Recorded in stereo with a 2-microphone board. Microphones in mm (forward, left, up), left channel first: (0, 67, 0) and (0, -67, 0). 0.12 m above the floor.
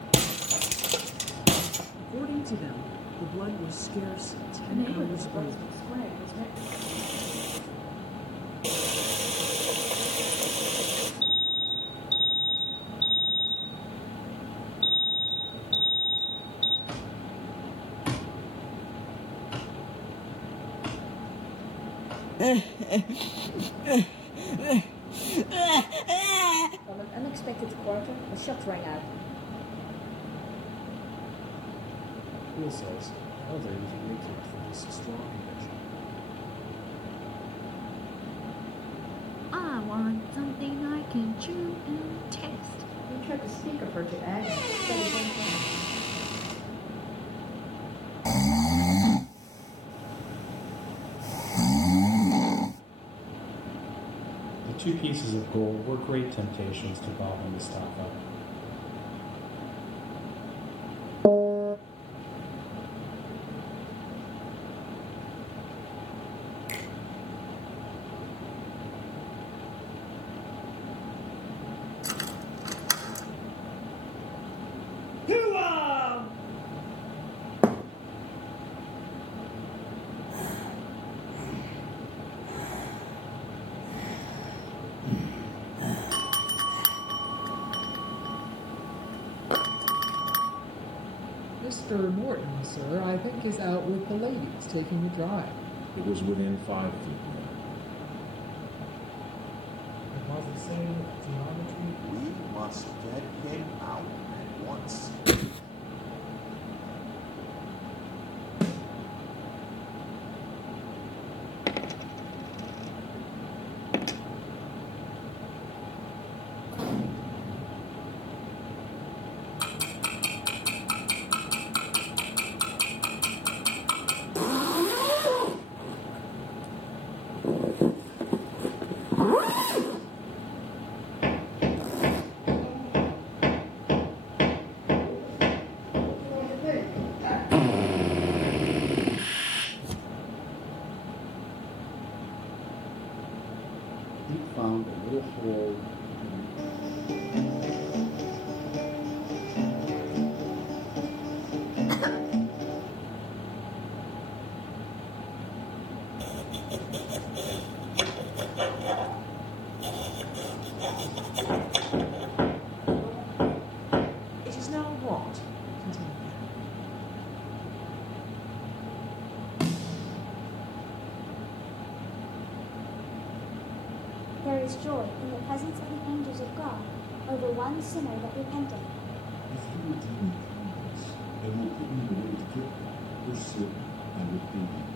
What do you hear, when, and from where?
0.1 s breaking glass: 55° right (ahead or behind), 2.0 m
2.0 s a woman speaking: 20° left (ahead or behind), 1.1 m
4.7 s a woman speaking: 20° right (ahead or behind), 5 m
6.6 s a running tap: 55° right (ahead or behind), 2 m
11.2 s an alarm: 55° left (ahead or behind), 3.5 m
16.9 s an alarm clock: 10° left (ahead or behind), 7 m
22.4 s crying: 50° left (ahead or behind), 0.6 m
26.9 s a woman speaking: 20° left (ahead or behind), 2 m
32.6 s a man speaking: 25° left (ahead or behind), 3 m
39.5 s a woman speaking: 10° right (ahead or behind), 1.1 m
43.1 s a woman speaking: 5° left (ahead or behind), 9.5 m
44.4 s a squeak: 40° left (ahead or behind), 3.5 m
48.2 s snoring: 25° left (ahead or behind), 0.6 m
54.6 s a man speaking: 70° left (ahead or behind), 5 m
61.2 s a piano: 35° right (ahead or behind), 1.0 m
66.7 s a finger snap: 60° left (ahead or behind), 4.5 m
72.0 s keys jangling: 25° right (ahead or behind), 0.8 m
75.3 s a shout: 50° left (ahead or behind), 3 m
77.6 s a thud: 15° right (ahead or behind), 2 m
80.3 s a gasp: 45° left (ahead or behind), 8 m
86.1 s a doorbell: 30° right (ahead or behind), 1.8 m
89.5 s a clap: 50° left (ahead or behind), 9 m
91.6 s a woman speaking: 35° right (ahead or behind), 2.5 m
96.0 s a man speaking: 35° right (ahead or behind), 3 m
100.1 s a man speaking: 40° left (ahead or behind), 7 m
102.0 s a man speaking: 20° right (ahead or behind), 4.5 m
105.3 s a whoosh: 45° left (ahead or behind), 1.2 m
108.6 s a snare drum: 5° right (ahead or behind), 6 m
111.7 s a dropped coin: 25° left (ahead or behind), 0.6 m
116.7 s a gunshot: 10° right (ahead or behind), 5.5 m
119.6 s ticking: 30° left (ahead or behind), 3 m
124.3 s a zipper: 15° left (ahead or behind), 2.5 m
131.2 s hammering: 85° left, 5 m
137.5 s a drill: 15° right (ahead or behind), 5.5 m
139.8 s tearing paper: 45° right (ahead or behind), 1.1 m
144.3 s a man speaking: 60° left (ahead or behind), 4 m
146.6 s a guitar: 65° left (ahead or behind), 5.5 m
151.9 s a cough: 25° left (ahead or behind), 1.2 m
156.2 s chopping: 50° right (ahead or behind), 3 m
161.5 s hammering: 15° left (ahead or behind), 3.5 m
164.4 s a woman speaking: 5° right (ahead or behind), 5 m
169.6 s a snare drum: 5° right (ahead or behind), 9 m
174.4 s a woman speaking: 5° right (ahead or behind), 4.5 m
179.5 s a man speaking: 80° left, 5.5 m